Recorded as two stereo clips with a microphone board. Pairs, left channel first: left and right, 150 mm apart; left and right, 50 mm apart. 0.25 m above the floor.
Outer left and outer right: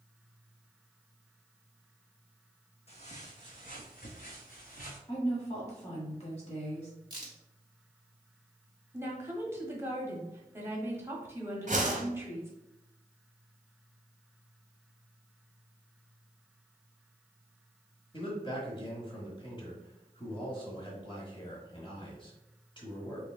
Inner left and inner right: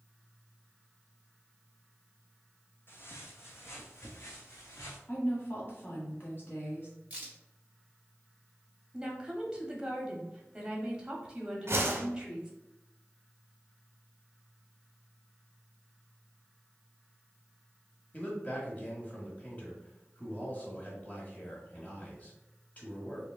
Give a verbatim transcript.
I had no fault to find in those days. Now come into the garden, that I may talk to you under the lime trees. He looked back again from the painter, who also had black hair and eyes, to her work.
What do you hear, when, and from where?
2.9 s footsteps: 45° left (ahead or behind), 0.9 m; by 5.0 s 85° left, 1.6 m
5.1 s a woman speaking: 45° left (ahead or behind), 1.7 m
7.1 s a crack: 30° right (ahead or behind), 1.6 m
8.9 s a woman speaking: 15° right (ahead or behind), 1.0 m
11.7 s a whoosh: 60° right (ahead or behind), 0.8 m
18.1 s a man speaking: 35° left (ahead or behind), 1.3 m